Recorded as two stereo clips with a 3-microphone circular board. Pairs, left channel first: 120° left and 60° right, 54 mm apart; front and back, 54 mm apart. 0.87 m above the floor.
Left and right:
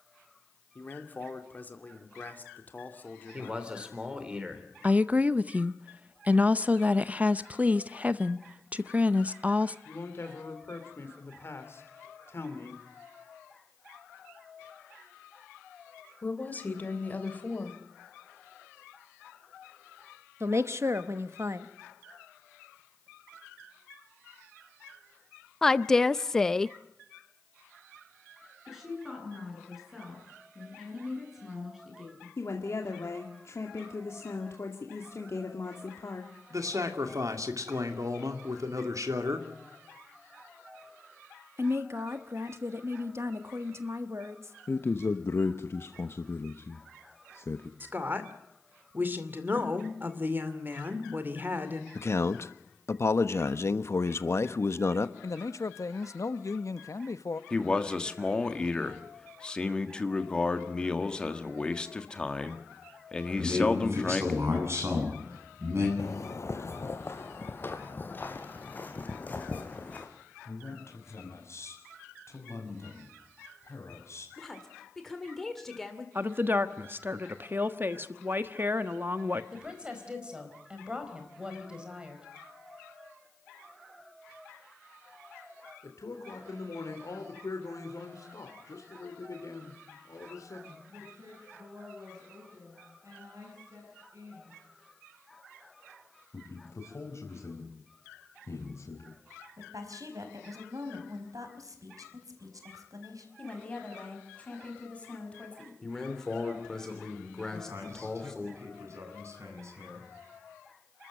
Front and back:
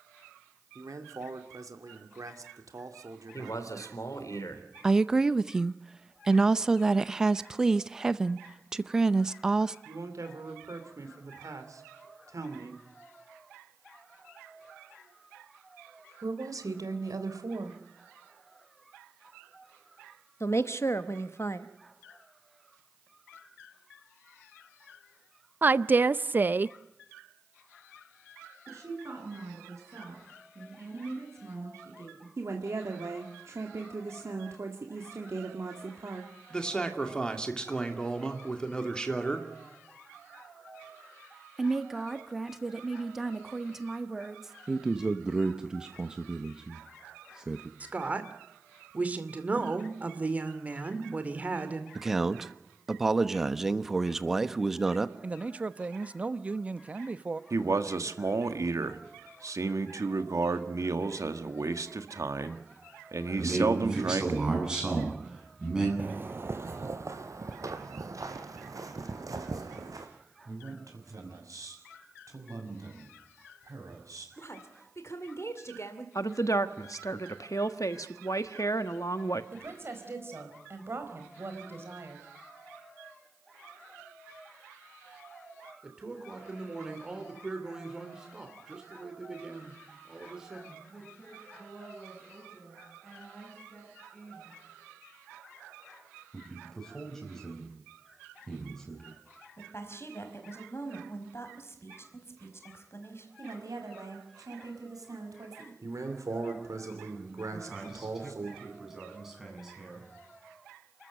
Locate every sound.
0.8 s a man speaking: 175° left, 2.5 m
3.3 s a man speaking: 10° left, 4 m
4.8 s a woman speaking: 105° right, 0.6 m
9.8 s a man speaking: 165° left, 3.5 m
16.2 s a woman speaking: straight behind, 3 m
20.4 s a woman speaking: 30° right, 1.1 m
25.6 s a woman speaking: 165° right, 0.5 m
28.7 s a woman speaking: 145° right, 9 m
32.4 s a woman speaking: 150° left, 2 m
36.5 s a man speaking: 75° right, 2.5 m
41.6 s a woman speaking: 95° right, 1.6 m
44.7 s a man speaking: 105° left, 1.1 m
47.8 s a woman speaking: 115° right, 2.5 m
52.0 s a man speaking: 95° left, 1.1 m
55.2 s a man speaking: 115° left, 0.9 m
57.5 s a man speaking: 170° right, 1.7 m
63.4 s a man speaking: 105° right, 10 m
66.0 s footsteps: 130° left, 1.4 m; by 70.1 s 175° right, 4 m
70.5 s a man speaking: 160° left, 6.5 m
74.4 s a woman speaking: 35° left, 2 m
76.2 s a woman speaking: 10° right, 1.3 m
79.5 s a woman speaking: 135° right, 4.5 m
85.8 s a man speaking: 100° left, 3 m
90.9 s a woman speaking: 100° right, 8.5 m
96.3 s a man speaking: 85° left, 4 m
99.6 s a woman speaking: 45° right, 4.5 m
103.4 s a woman speaking: 175° right, 7 m
105.8 s a man speaking: 160° right, 3 m
107.5 s a man speaking: 95° right, 8 m